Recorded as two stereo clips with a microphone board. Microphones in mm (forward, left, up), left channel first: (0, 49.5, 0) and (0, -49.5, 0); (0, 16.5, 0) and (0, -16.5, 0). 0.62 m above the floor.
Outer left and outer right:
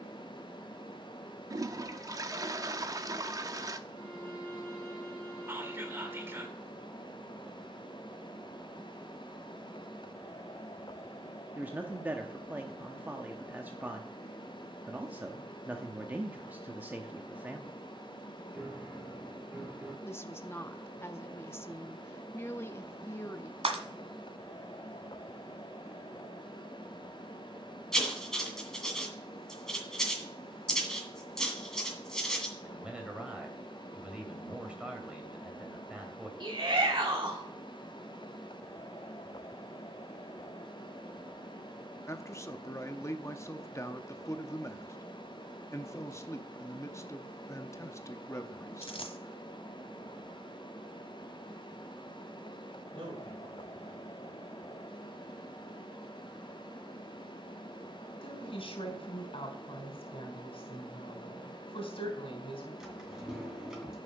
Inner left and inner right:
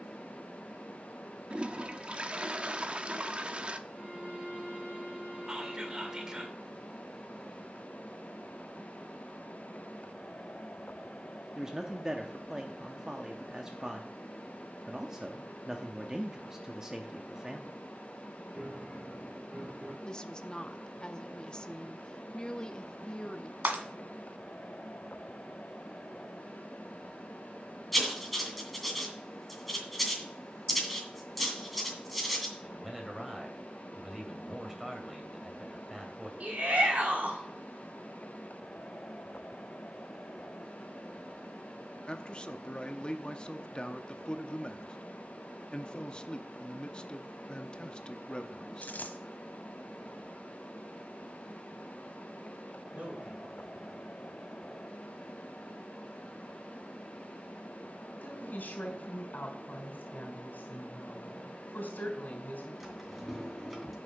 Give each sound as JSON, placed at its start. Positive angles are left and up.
{"t": 1.5, "sound": "a toilet flushing", "side_deg": -40, "distance_m": 0.6}
{"t": 3.9, "sound": "a violin", "side_deg": -55, "distance_m": 6.0}
{"t": 5.5, "sound": "whispering", "side_deg": -25, "distance_m": 1.8}
{"t": 11.6, "sound": "a man speaking", "side_deg": -20, "distance_m": 0.8}
{"t": 18.5, "sound": "a piano", "side_deg": -15, "distance_m": 2.0}
{"t": 20.1, "sound": "a woman speaking", "side_deg": 25, "distance_m": 0.7}
{"t": 23.6, "sound": "breaking glass", "side_deg": -80, "distance_m": 1.6}
{"t": 27.9, "sound": "writing", "side_deg": 5, "distance_m": 2.0}
{"t": 32.6, "sound": "a man speaking", "side_deg": -10, "distance_m": 2.5}
{"t": 36.4, "sound": "a shout", "side_deg": -55, "distance_m": 1.7}
{"t": 42.1, "sound": "a man speaking", "side_deg": 30, "distance_m": 0.8}
{"t": 48.8, "sound": "a dropped coin", "side_deg": 70, "distance_m": 1.1}
{"t": 52.9, "sound": "a man speaking", "side_deg": -60, "distance_m": 2.5}
{"t": 58.2, "sound": "a woman speaking", "side_deg": 65, "distance_m": 3.5}
{"t": 62.8, "sound": "a drawer", "side_deg": -5, "distance_m": 2.5}